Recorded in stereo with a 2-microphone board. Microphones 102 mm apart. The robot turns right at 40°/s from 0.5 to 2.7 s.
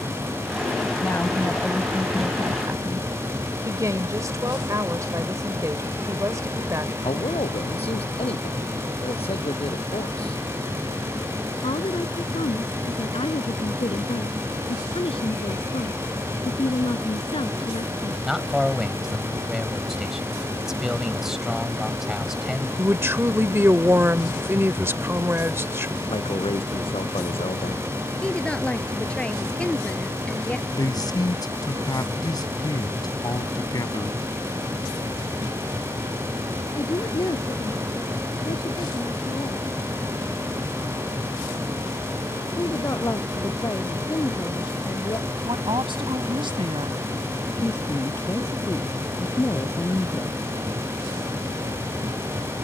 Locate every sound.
1.0 s a woman speaking: 145° left; by 3.1 s 145° right
3.6 s a woman speaking: 35° right (ahead or behind)
7.0 s a man speaking: 75° left (ahead or behind)
11.6 s a woman speaking: 65° left (ahead or behind)
18.2 s a man speaking: 5° right (ahead or behind)
22.8 s a man speaking: 25° right (ahead or behind)
26.1 s a man speaking: 70° left (ahead or behind)
28.2 s a woman speaking: 10° left (ahead or behind)
30.8 s a man speaking: 40° left (ahead or behind)
36.7 s a woman speaking: 45° left (ahead or behind)
42.6 s a woman speaking: 35° left (ahead or behind)
45.5 s a woman speaking: 55° right (ahead or behind)
47.6 s a woman speaking: 25° left (ahead or behind)